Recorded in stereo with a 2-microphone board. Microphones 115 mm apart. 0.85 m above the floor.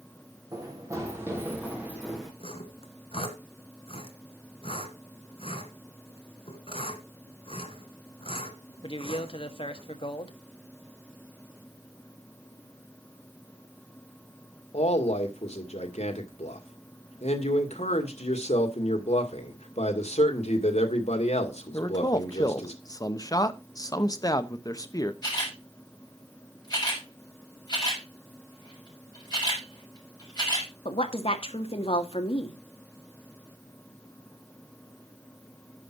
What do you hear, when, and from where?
0.5 s running footsteps: 35° right (ahead or behind), 4 m; by 2.3 s centre (ahead or behind), 4 m
2.4 s sawing: 55° left (ahead or behind), 1.8 m
8.8 s a man speaking: 50° left (ahead or behind), 1.4 m
14.7 s a man speaking: 70° left (ahead or behind), 2.0 m
21.7 s a man speaking: 30° left (ahead or behind), 0.9 m
25.2 s a camera shutter: 35° left (ahead or behind), 6 m
30.9 s a woman speaking: 55° left (ahead or behind), 1.5 m